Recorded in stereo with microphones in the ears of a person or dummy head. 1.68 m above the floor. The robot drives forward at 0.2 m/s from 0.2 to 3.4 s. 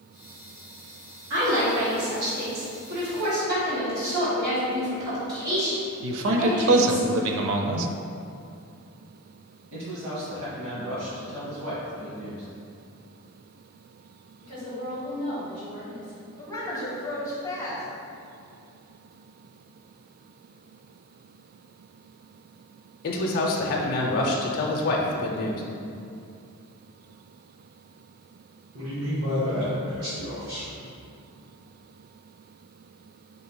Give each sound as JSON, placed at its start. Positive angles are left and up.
{"t": 1.3, "sound": "a woman speaking", "side_deg": -65, "distance_m": 1.8}
{"t": 6.0, "sound": "a man speaking", "side_deg": -75, "distance_m": 0.5}
{"t": 9.7, "sound": "a man speaking", "side_deg": -75, "distance_m": 1.0}
{"t": 14.4, "sound": "a woman speaking", "side_deg": -20, "distance_m": 1.9}
{"t": 16.4, "sound": "a woman speaking", "side_deg": 15, "distance_m": 0.9}
{"t": 23.0, "sound": "a man speaking", "side_deg": 45, "distance_m": 0.5}
{"t": 28.7, "sound": "a man speaking", "side_deg": -70, "distance_m": 1.6}